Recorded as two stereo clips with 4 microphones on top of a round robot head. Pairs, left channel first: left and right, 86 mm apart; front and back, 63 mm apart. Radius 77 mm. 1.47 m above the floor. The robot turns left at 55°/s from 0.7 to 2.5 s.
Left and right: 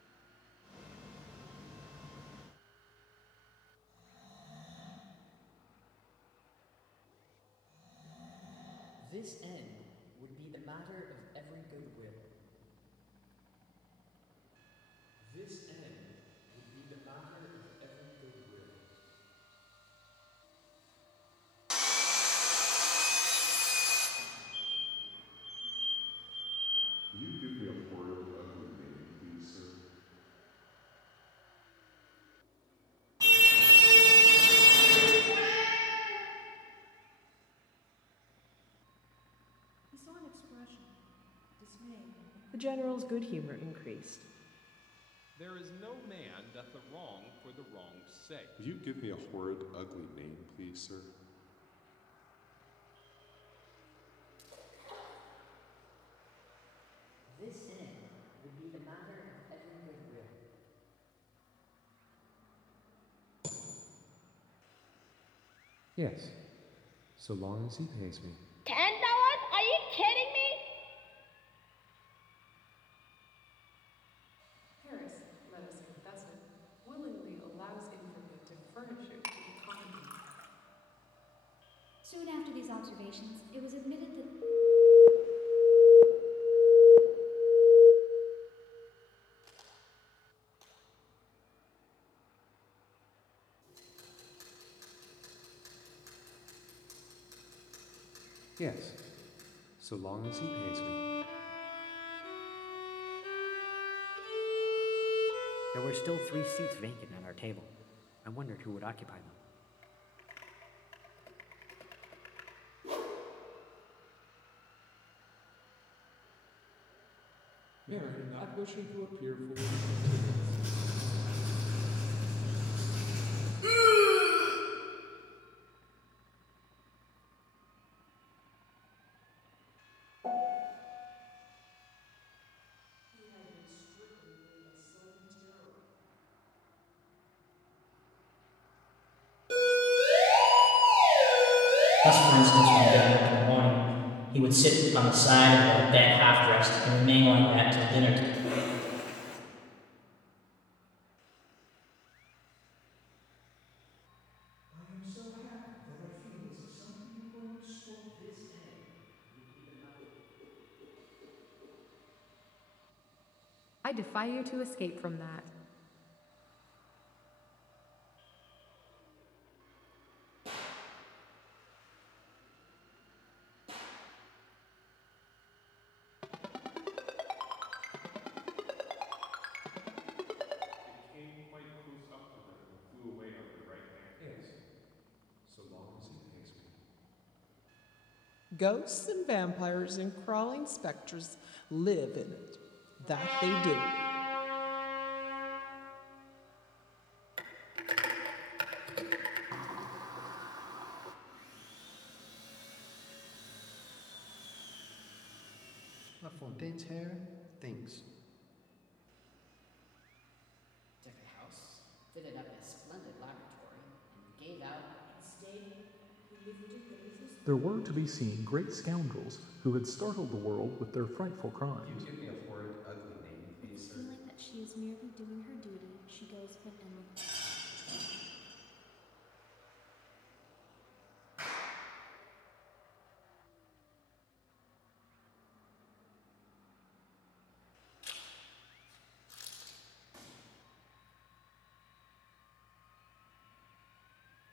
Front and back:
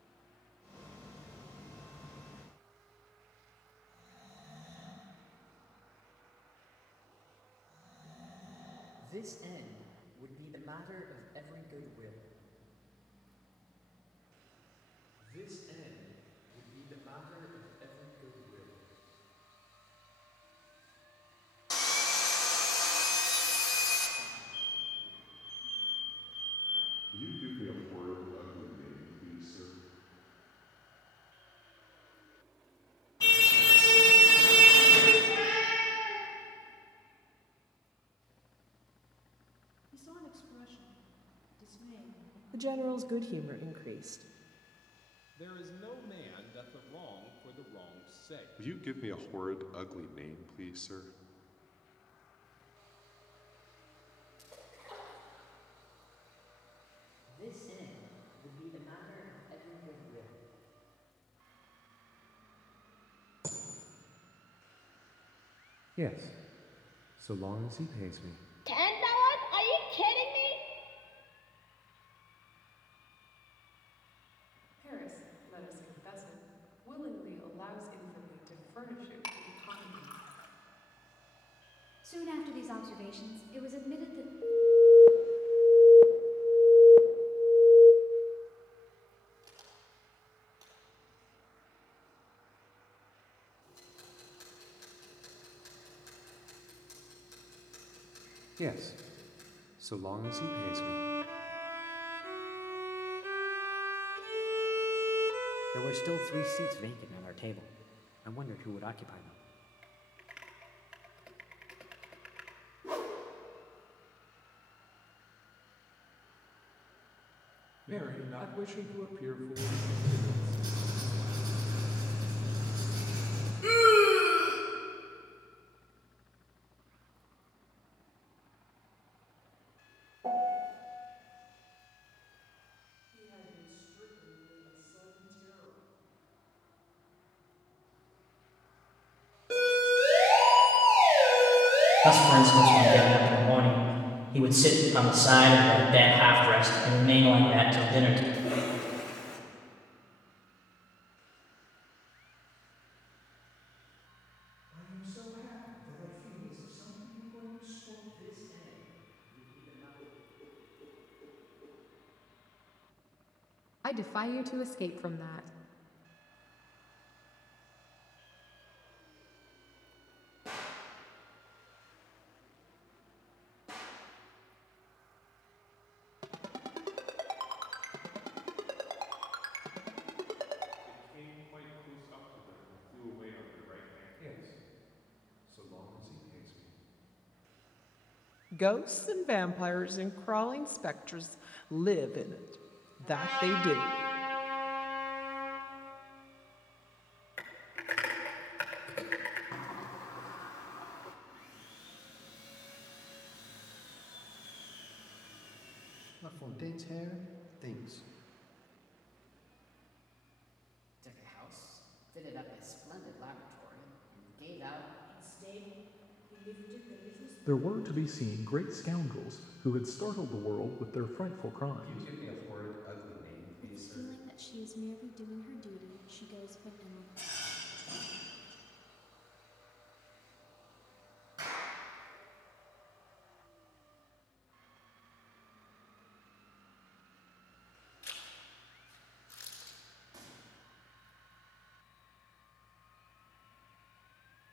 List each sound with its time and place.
3.9 s snoring: 95° right, 8 m
9.0 s a man speaking: 130° right, 1.9 m
15.2 s a man speaking: 90° right, 4.5 m
21.7 s sawing: 5° right, 3 m
24.2 s a fire alarm: 85° right, 7 m
27.1 s a man speaking: 35° right, 3 m
33.2 s a car horn: 40° right, 5.5 m
35.2 s a cat meowing: 45° right, 5.5 m
39.9 s a woman speaking: 25° right, 3 m
42.5 s a woman speaking: 165° right, 0.9 m
45.4 s a man speaking: 10° right, 1.2 m
48.6 s a man speaking: 75° left, 1.0 m
54.4 s a splash: 90° right, 6 m
57.3 s a man speaking: 35° right, 3 m
63.4 s a dropped coin: 115° right, 2 m
66.0 s a man speaking: 130° right, 0.6 m
68.7 s a shout: 15° left, 1.0 m
74.8 s a woman speaking: 30° left, 4.5 m
79.2 s a clink: 30° right, 1.3 m
82.0 s a woman speaking: 85° right, 2.5 m
84.4 s an alarm: 45° left, 1.0 m
89.4 s a crack: 145° right, 4.5 m
93.6 s ticking: 40° right, 7 m
98.6 s a man speaking: 155° left, 0.9 m
100.2 s a violin: 130° left, 1.0 m
105.7 s a man speaking: 20° left, 0.8 m
109.8 s typing on a keyboard: 110° left, 1.0 m
112.8 s a whoosh: 100° right, 2.0 m
117.9 s a man speaking: 95° right, 2 m
119.6 s writing: 160° right, 6.5 m
123.6 s a scream: 50° right, 4.5 m
130.2 s a piano: 145° right, 1.8 m
133.1 s a woman speaking: 65° right, 7.5 m
139.5 s a siren: 85° right, 6.5 m; by 143.0 s 105° right, 5 m
142.0 s a man speaking: 100° right, 6 m
148.3 s a cough: 10° right, 5.5 m
154.7 s a man speaking: 95° right, 7 m
158.0 s a man speaking: 100° right, 9 m
160.0 s a whoosh: 70° right, 5.5 m
163.8 s a woman speaking: 25° left, 1.0 m
170.4 s a gunshot: 95° right, 2.5 m
176.2 s a ringtone: 170° right, 0.8 m
180.8 s a man speaking: 20° right, 4 m
184.2 s a man speaking: 70° right, 6 m
188.5 s a woman speaking: 65° left, 0.6 m
193.0 s a trumpet: 90° right, 5.5 m
197.4 s typing on a keyboard: 60° right, 1.5 m
199.5 s a sliding door: 45° right, 1.2 m
201.2 s sawing: 45° right, 2.5 m
206.2 s a man speaking: 10° right, 2 m
211.0 s a man speaking: 125° right, 2.5 m
215.1 s a woman speaking: 85° right, 6.5 m
217.5 s a man speaking: 45° right, 0.6 m
221.8 s a man speaking: 25° left, 7.5 m
223.6 s a woman speaking: 20° left, 2 m
227.2 s a rattle: 70° right, 4 m
231.4 s a clap: 155° right, 7.5 m
238.0 s a zipper: 30° left, 4 m
240.1 s a gunshot: 145° right, 3.5 m